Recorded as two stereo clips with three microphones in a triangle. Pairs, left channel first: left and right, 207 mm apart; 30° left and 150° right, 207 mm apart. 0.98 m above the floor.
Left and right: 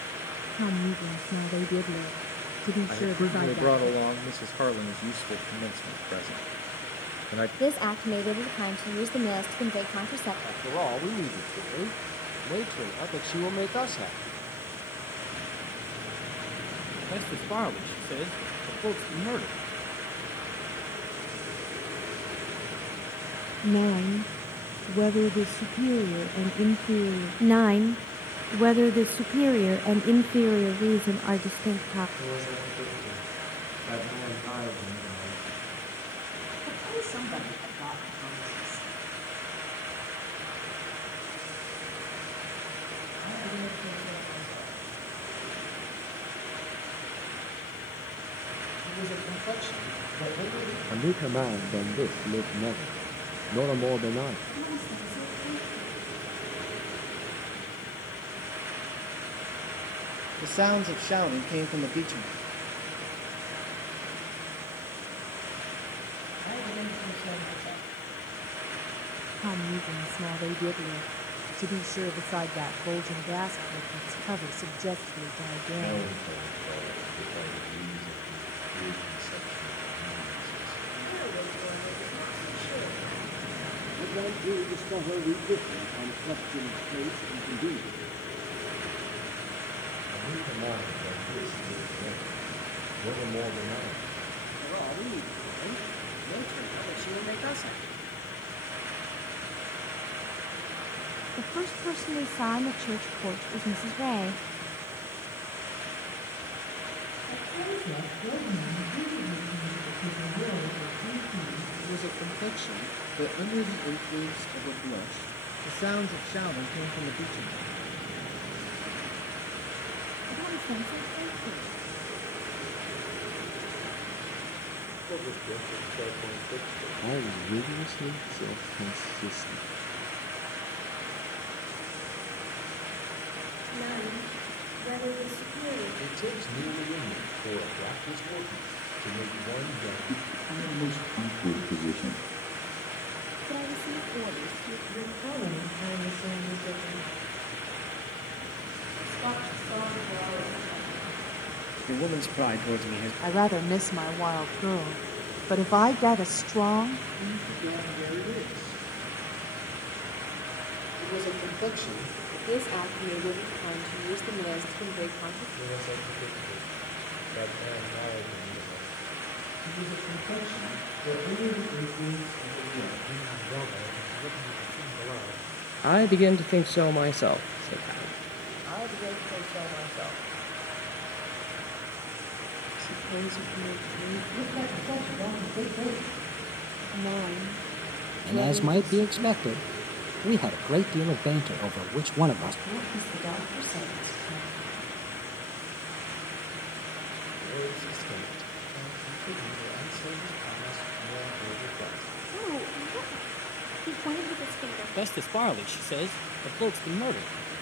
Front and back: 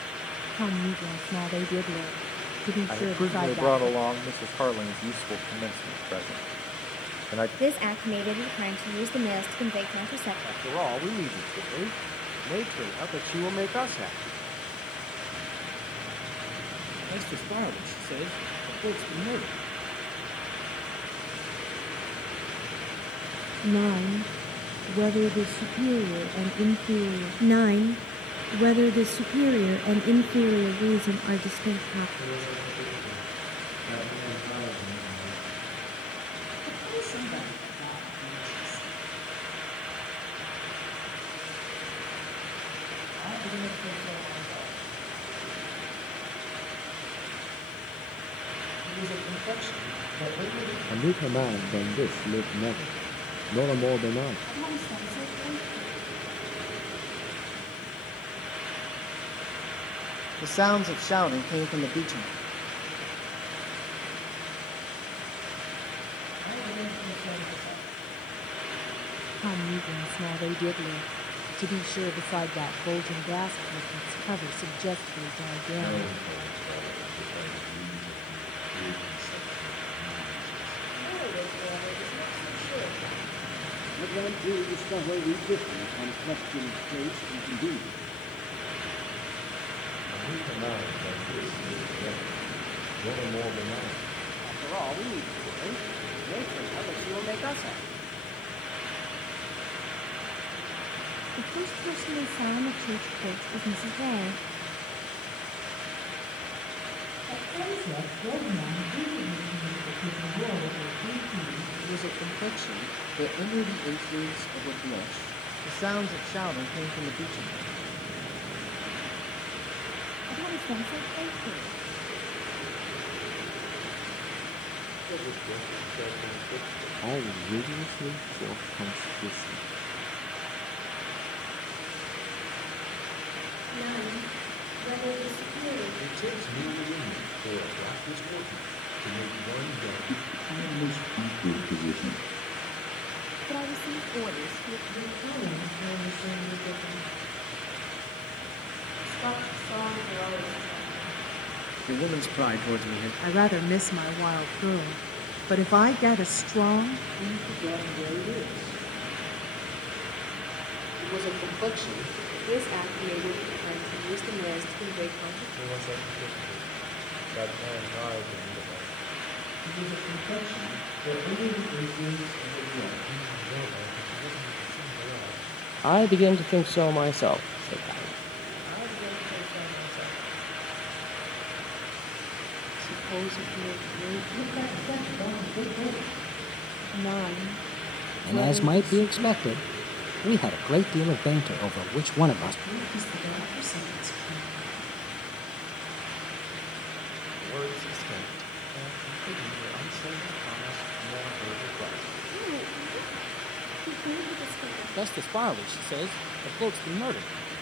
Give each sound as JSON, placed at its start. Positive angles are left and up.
{"t": 0.6, "sound": "a woman speaking", "azimuth_deg": 110, "distance_m": 0.6}
{"t": 2.9, "sound": "a man speaking", "azimuth_deg": 110, "distance_m": 0.9}
{"t": 7.6, "sound": "a woman speaking", "azimuth_deg": 160, "distance_m": 1.2}
{"t": 10.4, "sound": "a man speaking", "azimuth_deg": 135, "distance_m": 0.9}
{"t": 17.1, "sound": "a man speaking", "azimuth_deg": 170, "distance_m": 1.3}
{"t": 23.6, "sound": "a woman speaking", "azimuth_deg": 150, "distance_m": 0.8}
{"t": 27.4, "sound": "a woman speaking", "azimuth_deg": -170, "distance_m": 0.7}
{"t": 32.2, "sound": "a man speaking", "azimuth_deg": 0, "distance_m": 8.0}
{"t": 36.7, "sound": "a woman speaking", "azimuth_deg": -10, "distance_m": 8.5}
{"t": 43.2, "sound": "a woman speaking", "azimuth_deg": -85, "distance_m": 7.5}
{"t": 48.8, "sound": "a man speaking", "azimuth_deg": 150, "distance_m": 5.0}
{"t": 50.9, "sound": "a man speaking", "azimuth_deg": -10, "distance_m": 0.7}
{"t": 54.5, "sound": "a woman speaking", "azimuth_deg": 105, "distance_m": 9.5}
{"t": 60.4, "sound": "a man speaking", "azimuth_deg": -45, "distance_m": 1.3}
{"t": 66.4, "sound": "a woman speaking", "azimuth_deg": 50, "distance_m": 7.0}
{"t": 69.4, "sound": "a woman speaking", "azimuth_deg": -25, "distance_m": 0.7}
{"t": 75.8, "sound": "a man speaking", "azimuth_deg": 45, "distance_m": 6.0}
{"t": 81.0, "sound": "a woman speaking", "azimuth_deg": 80, "distance_m": 4.5}
{"t": 84.0, "sound": "a man speaking", "azimuth_deg": -35, "distance_m": 1.6}
{"t": 90.1, "sound": "a man speaking", "azimuth_deg": -40, "distance_m": 4.0}
{"t": 94.4, "sound": "a man speaking", "azimuth_deg": 115, "distance_m": 1.9}
{"t": 101.4, "sound": "a woman speaking", "azimuth_deg": 175, "distance_m": 0.8}
{"t": 107.3, "sound": "a woman speaking", "azimuth_deg": 125, "distance_m": 6.0}
{"t": 111.8, "sound": "a man speaking", "azimuth_deg": 65, "distance_m": 1.7}
{"t": 115.7, "sound": "a man speaking", "azimuth_deg": 115, "distance_m": 0.9}
{"t": 120.3, "sound": "a woman speaking", "azimuth_deg": -95, "distance_m": 1.3}
{"t": 125.1, "sound": "a man speaking", "azimuth_deg": 25, "distance_m": 3.0}
{"t": 127.0, "sound": "a man speaking", "azimuth_deg": 110, "distance_m": 0.6}
{"t": 133.7, "sound": "a woman speaking", "azimuth_deg": -125, "distance_m": 5.0}
{"t": 136.0, "sound": "a man speaking", "azimuth_deg": 45, "distance_m": 3.5}
{"t": 140.1, "sound": "a man speaking", "azimuth_deg": 30, "distance_m": 2.0}
{"t": 143.5, "sound": "a woman speaking", "azimuth_deg": -45, "distance_m": 2.0}
{"t": 144.9, "sound": "a woman speaking", "azimuth_deg": 10, "distance_m": 4.5}
{"t": 149.1, "sound": "a woman speaking", "azimuth_deg": -30, "distance_m": 9.5}
{"t": 151.9, "sound": "a man speaking", "azimuth_deg": 50, "distance_m": 1.6}
{"t": 153.2, "sound": "a woman speaking", "azimuth_deg": 20, "distance_m": 0.9}
{"t": 157.2, "sound": "a woman speaking", "azimuth_deg": -80, "distance_m": 3.0}
{"t": 161.0, "sound": "a man speaking", "azimuth_deg": 140, "distance_m": 3.5}
{"t": 162.5, "sound": "a woman speaking", "azimuth_deg": 155, "distance_m": 2.5}
{"t": 165.6, "sound": "a man speaking", "azimuth_deg": 135, "distance_m": 3.5}
{"t": 169.6, "sound": "a man speaking", "azimuth_deg": 70, "distance_m": 6.0}
{"t": 173.1, "sound": "a man speaking", "azimuth_deg": 170, "distance_m": 3.0}
{"t": 175.8, "sound": "a woman speaking", "azimuth_deg": 85, "distance_m": 0.7}
{"t": 178.7, "sound": "a woman speaking", "azimuth_deg": -175, "distance_m": 4.0}
{"t": 182.8, "sound": "a woman speaking", "azimuth_deg": 115, "distance_m": 1.4}
{"t": 184.3, "sound": "a man speaking", "azimuth_deg": -20, "distance_m": 7.0}
{"t": 186.9, "sound": "a woman speaking", "azimuth_deg": -35, "distance_m": 1.6}
{"t": 188.3, "sound": "a man speaking", "azimuth_deg": -35, "distance_m": 0.8}
{"t": 192.7, "sound": "a woman speaking", "azimuth_deg": 5, "distance_m": 7.0}
{"t": 197.4, "sound": "a man speaking", "azimuth_deg": 140, "distance_m": 3.5}
{"t": 202.3, "sound": "a woman speaking", "azimuth_deg": 175, "distance_m": 2.5}
{"t": 204.9, "sound": "a man speaking", "azimuth_deg": 145, "distance_m": 0.6}